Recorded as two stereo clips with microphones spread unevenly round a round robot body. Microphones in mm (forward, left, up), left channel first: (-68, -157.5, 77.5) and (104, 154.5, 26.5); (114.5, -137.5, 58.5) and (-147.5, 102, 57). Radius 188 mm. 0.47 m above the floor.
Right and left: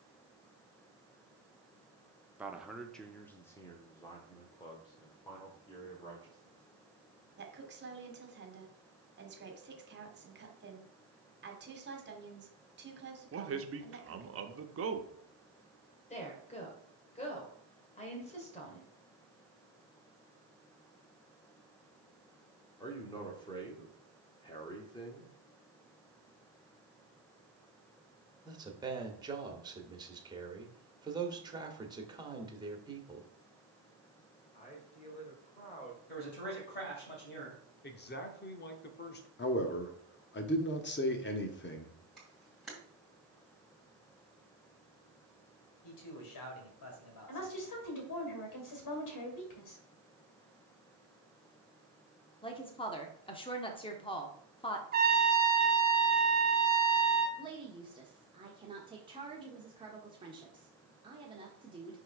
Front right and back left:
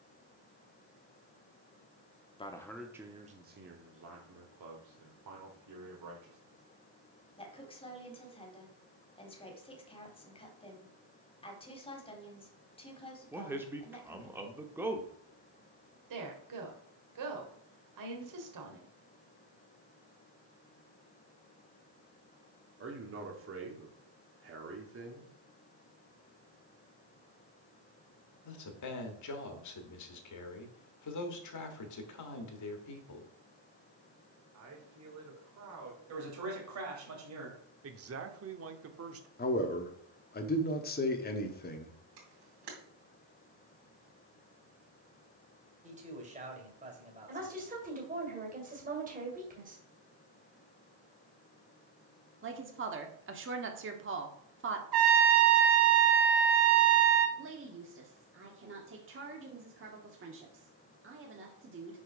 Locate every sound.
2.4 s a man speaking: 5° left, 0.9 m; by 6.6 s 160° left, 2.5 m
7.4 s a woman speaking: 25° left, 1.7 m
13.3 s a man speaking: 55° left, 1.0 m
16.1 s a woman speaking: 165° left, 1.9 m
22.8 s a man speaking: 160° left, 1.4 m
28.4 s a man speaking: 10° right, 1.3 m
34.5 s a man speaking: 165° left, 2.5 m
36.1 s a man speaking: 175° left, 2.5 m
37.8 s a man speaking: straight behind, 1.1 m
39.4 s a man speaking: 75° right, 0.9 m
42.2 s a camera shutter: 150° left, 2.5 m
45.8 s a man speaking: 155° right, 2 m
47.3 s a woman speaking: 155° right, 2.5 m
52.4 s a woman speaking: 165° left, 1.1 m
54.9 s a trumpet: 120° left, 1.1 m
57.4 s a woman speaking: 115° left, 1.2 m